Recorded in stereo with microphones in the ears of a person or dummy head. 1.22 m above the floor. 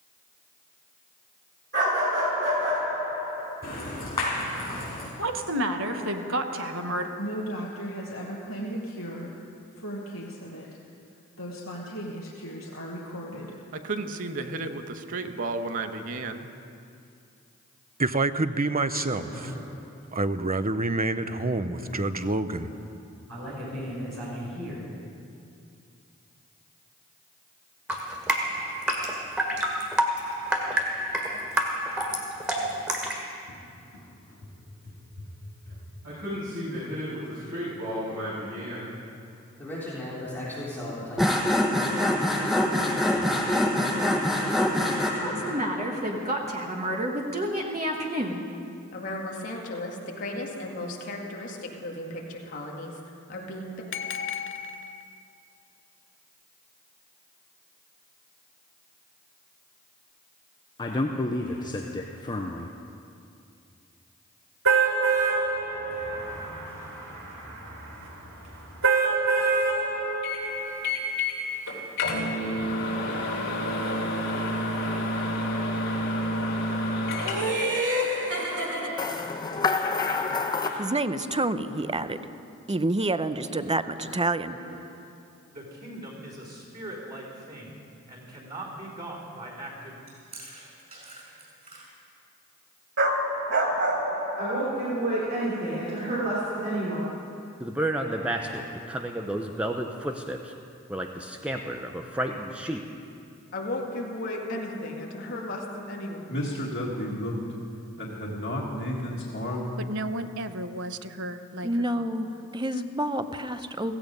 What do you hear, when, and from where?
1.7 s a dog barking: 55° right (ahead or behind), 7.5 m; by 2.8 s 60° right (ahead or behind), 7 m
3.6 s ticking: 25° left (ahead or behind), 4.5 m
5.2 s a woman speaking: 75° right (ahead or behind), 0.9 m
7.2 s a woman speaking: 70° left (ahead or behind), 1.3 m
13.7 s a man speaking: 50° right (ahead or behind), 0.9 m
18.0 s a man speaking: 30° right (ahead or behind), 0.6 m
23.3 s a man speaking: 85° right, 5.5 m
27.9 s dripping: 10° right (ahead or behind), 1.6 m
33.5 s a cupboard door: 80° right, 3.5 m
36.0 s a man speaking: 65° right (ahead or behind), 6.5 m
39.6 s a man speaking: 15° left (ahead or behind), 3.5 m
41.2 s sawing: centre (ahead or behind), 1.1 m
45.2 s a woman speaking: 30° right (ahead or behind), 1.2 m
48.9 s a woman speaking: 50° left (ahead or behind), 2 m
53.9 s a bell: 60° left (ahead or behind), 0.7 m
60.8 s a man speaking: 25° left (ahead or behind), 0.8 m
64.7 s a car horn: 80° right, 2.5 m
70.2 s a microwave: 70° left (ahead or behind), 3 m
77.2 s laughter: 60° right (ahead or behind), 2 m
79.0 s a rattle: 25° left (ahead or behind), 0.8 m
80.8 s a woman speaking: 20° right (ahead or behind), 0.5 m
85.5 s a man speaking: 35° right (ahead or behind), 4 m
90.1 s chewing: 35° right (ahead or behind), 5 m
93.0 s a dog barking: 60° right (ahead or behind), 2 m
94.4 s a woman speaking: 45° right (ahead or behind), 3 m
97.6 s a man speaking: 10° right (ahead or behind), 0.9 m
103.5 s a woman speaking: 55° left (ahead or behind), 2 m
106.3 s a man speaking: 50° left (ahead or behind), 1.7 m
109.8 s a woman speaking: 65° right (ahead or behind), 0.6 m
111.6 s a woman speaking: 20° right (ahead or behind), 0.7 m